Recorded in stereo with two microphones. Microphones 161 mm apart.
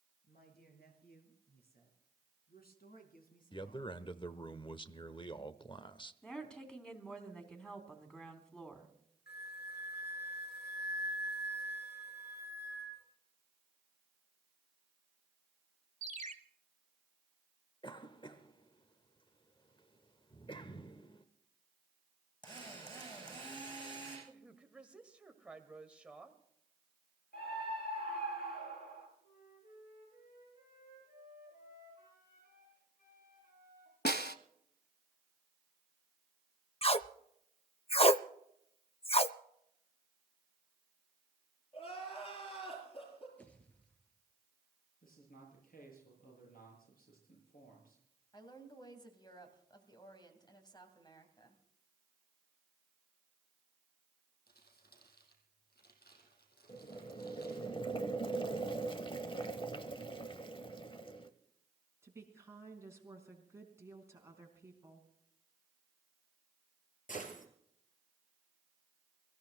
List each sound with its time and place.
0.2 s a man speaking: 80° left, 6 m; by 3.9 s 60° left (ahead or behind), 2.5 m
3.5 s a man speaking: 30° left (ahead or behind), 0.9 m
6.2 s a woman speaking: 5° left (ahead or behind), 2.5 m
9.3 s a flute: 80° left, 3.5 m
16.0 s a ringtone: 45° right (ahead or behind), 1.2 m
17.8 s a cough: 30° left (ahead or behind), 0.8 m
22.4 s a drill: 25° left (ahead or behind), 9.5 m
24.3 s a woman speaking: 5° right (ahead or behind), 2 m
27.3 s a scream: 80° left, 8 m
29.2 s a flute: 60° left (ahead or behind), 8.5 m
34.0 s a snare drum: 85° left, 0.9 m
36.8 s tape being pulled: 35° left (ahead or behind), 0.5 m
41.7 s crying: 35° left (ahead or behind), 6.5 m
43.4 s a pop: 10° left (ahead or behind), 3.5 m
45.0 s a man speaking: 65° left (ahead or behind), 8 m
48.3 s a woman speaking: 25° left (ahead or behind), 2.5 m
54.5 s crumpling: 75° left (ahead or behind), 3.5 m
56.7 s boiling: 30° left (ahead or behind), 1.0 m
62.0 s a woman speaking: 15° right (ahead or behind), 4.5 m
67.1 s a gunshot: 50° left (ahead or behind), 4.5 m